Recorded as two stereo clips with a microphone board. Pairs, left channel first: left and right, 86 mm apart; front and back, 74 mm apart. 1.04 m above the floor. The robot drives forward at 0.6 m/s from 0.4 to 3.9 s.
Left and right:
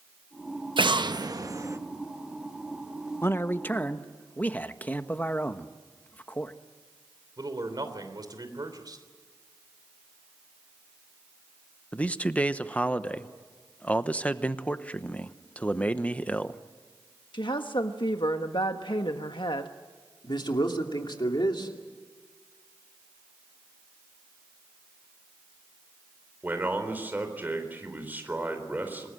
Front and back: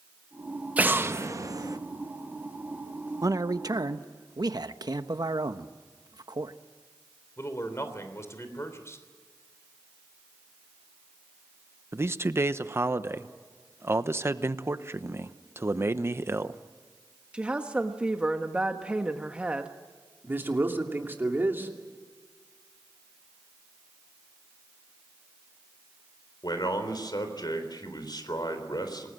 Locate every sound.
0.8 s an explosion: 110° right, 0.6 m; by 1.8 s 145° right, 1.0 m
3.2 s a man speaking: 145° left, 0.8 m; by 6.5 s 160° left, 1.1 m
7.4 s a man speaking: 50° right, 3 m
11.9 s a man speaking: 155° left, 0.9 m
17.3 s a woman speaking: 105° left, 1.3 m
20.2 s a man speaking: 120° left, 2.5 m
26.4 s a man speaking: 20° right, 4 m